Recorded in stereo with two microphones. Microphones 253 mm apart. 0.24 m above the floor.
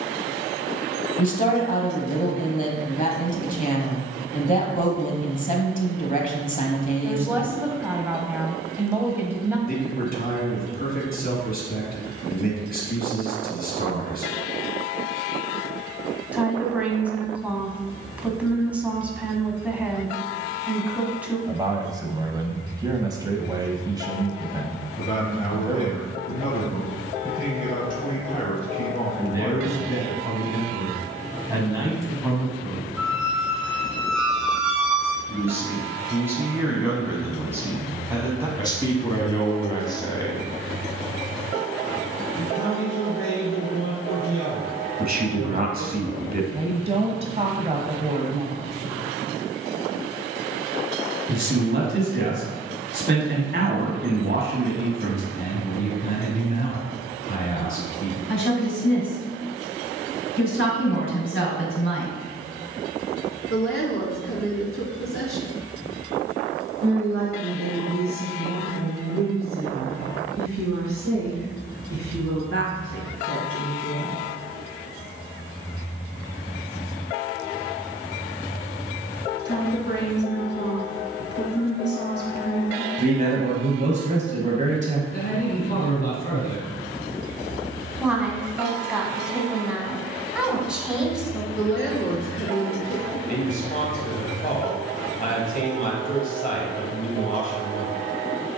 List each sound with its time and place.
1.2 s a woman speaking: 30° left (ahead or behind), 1.1 m
7.0 s a woman speaking: 10° right (ahead or behind), 1.1 m
9.7 s a man speaking: 35° left (ahead or behind), 2 m
16.3 s a woman speaking: 5° right (ahead or behind), 1.2 m
21.5 s a man speaking: 15° right (ahead or behind), 0.9 m
25.0 s a man speaking: 30° left (ahead or behind), 1.2 m
29.2 s a man speaking: 15° right (ahead or behind), 2 m
33.0 s a squeak: 5° right (ahead or behind), 1.3 m
35.3 s a man speaking: 10° right (ahead or behind), 1.6 m
38.6 s a man speaking: 15° left (ahead or behind), 1.4 m
42.4 s a man speaking: 60° left (ahead or behind), 2.5 m
45.0 s a man speaking: 40° right (ahead or behind), 1.2 m
46.5 s a woman speaking: 25° right (ahead or behind), 1.0 m
51.3 s a man speaking: 45° right (ahead or behind), 1.5 m
55.3 s a man speaking: 35° left (ahead or behind), 2.5 m
58.3 s a woman speaking: 55° left (ahead or behind), 3 m
63.5 s a woman speaking: 55° left (ahead or behind), 3 m
66.8 s a woman speaking: 65° right (ahead or behind), 2.5 m
72.5 s a woman speaking: 55° left (ahead or behind), 2 m
79.5 s a woman speaking: 50° left (ahead or behind), 2 m
83.0 s a man speaking: 30° right (ahead or behind), 1.3 m
85.1 s a man speaking: 35° left (ahead or behind), 2.5 m
88.0 s a woman speaking: 5° right (ahead or behind), 1.5 m
91.5 s a woman speaking: 60° left (ahead or behind), 2.5 m
93.3 s a man speaking: 35° left (ahead or behind), 1.6 m